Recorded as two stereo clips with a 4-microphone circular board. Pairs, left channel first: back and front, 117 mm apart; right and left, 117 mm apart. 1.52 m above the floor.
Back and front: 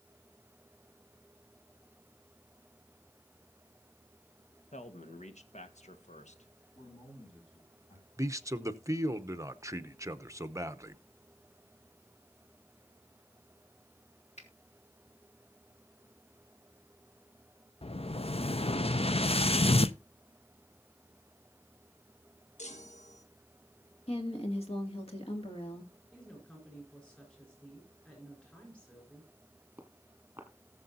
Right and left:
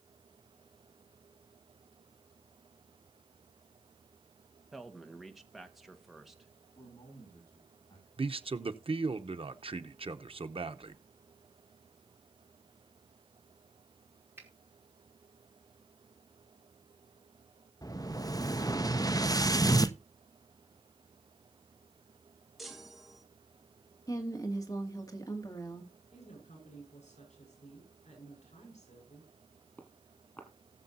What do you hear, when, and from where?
4.7 s a man speaking: straight behind, 1.5 m
6.8 s a man speaking: 145° right, 8.5 m
8.2 s a man speaking: 60° left, 0.8 m
14.4 s a finger snap: 160° left, 2.5 m
17.8 s an explosion: 150° right, 0.6 m
22.6 s a chime: straight behind, 1.8 m
24.1 s a woman speaking: 150° right, 2.5 m
26.1 s a woman speaking: 100° right, 5 m
29.8 s footsteps: 35° right, 1.6 m